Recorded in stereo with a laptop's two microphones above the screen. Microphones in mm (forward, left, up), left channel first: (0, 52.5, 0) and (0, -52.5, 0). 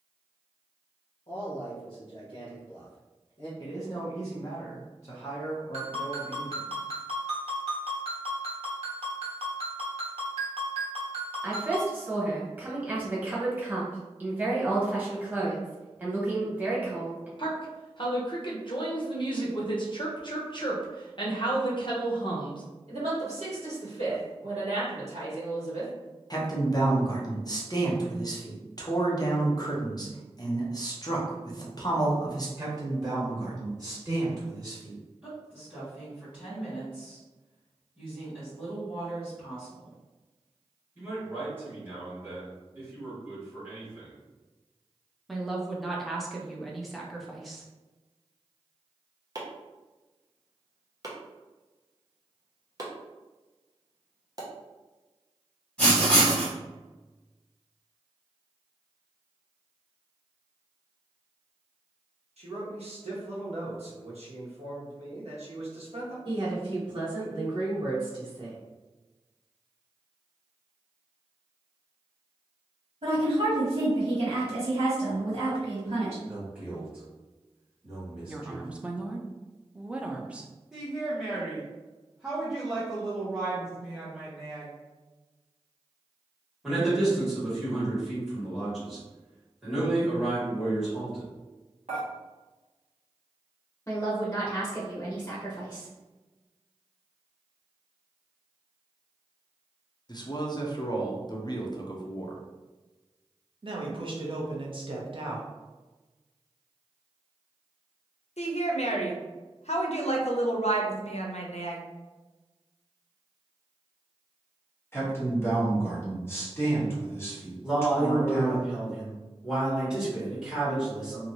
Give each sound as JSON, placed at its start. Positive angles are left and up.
{"t": 1.3, "sound": "a man speaking", "side_deg": 45, "distance_m": 1.0}
{"t": 3.6, "sound": "a man speaking", "side_deg": 30, "distance_m": 0.7}
{"t": 5.7, "sound": "a ringtone", "side_deg": -60, "distance_m": 1.2}
{"t": 11.4, "sound": "a woman speaking", "side_deg": -15, "distance_m": 1.4}
{"t": 17.4, "sound": "a woman speaking", "side_deg": 45, "distance_m": 0.9}
{"t": 22.9, "sound": "a woman speaking", "side_deg": -65, "distance_m": 1.6}
{"t": 26.3, "sound": "a man speaking", "side_deg": 35, "distance_m": 0.7}
{"t": 32.6, "sound": "a man speaking", "side_deg": -35, "distance_m": 1.3}
{"t": 35.2, "sound": "a woman speaking", "side_deg": -15, "distance_m": 1.8}
{"t": 41.0, "sound": "a man speaking", "side_deg": -15, "distance_m": 1.7}
{"t": 45.3, "sound": "a woman speaking", "side_deg": 0, "distance_m": 0.5}
{"t": 49.4, "sound": "chopping", "side_deg": -35, "distance_m": 0.8}
{"t": 55.8, "sound": "writing", "side_deg": 10, "distance_m": 1.6}
{"t": 62.4, "sound": "a man speaking", "side_deg": -70, "distance_m": 1.4}
{"t": 66.2, "sound": "a woman speaking", "side_deg": -50, "distance_m": 1.3}
{"t": 73.0, "sound": "a woman speaking", "side_deg": -60, "distance_m": 1.6}
{"t": 76.2, "sound": "a man speaking", "side_deg": -10, "distance_m": 2.0}
{"t": 78.3, "sound": "a woman speaking", "side_deg": -10, "distance_m": 0.5}
{"t": 80.7, "sound": "a woman speaking", "side_deg": -5, "distance_m": 0.6}
{"t": 86.6, "sound": "a man speaking", "side_deg": -5, "distance_m": 1.6}
{"t": 91.9, "sound": "dishes clattering", "side_deg": -80, "distance_m": 1.2}
{"t": 93.9, "sound": "a woman speaking", "side_deg": 20, "distance_m": 0.8}
{"t": 100.1, "sound": "a man speaking", "side_deg": 40, "distance_m": 0.6}
{"t": 103.6, "sound": "a man speaking", "side_deg": -50, "distance_m": 0.8}
{"t": 108.4, "sound": "a woman speaking", "side_deg": 75, "distance_m": 0.6}
{"t": 114.9, "sound": "a man speaking", "side_deg": 20, "distance_m": 1.0}
{"t": 117.6, "sound": "a man speaking", "side_deg": -5, "distance_m": 1.7}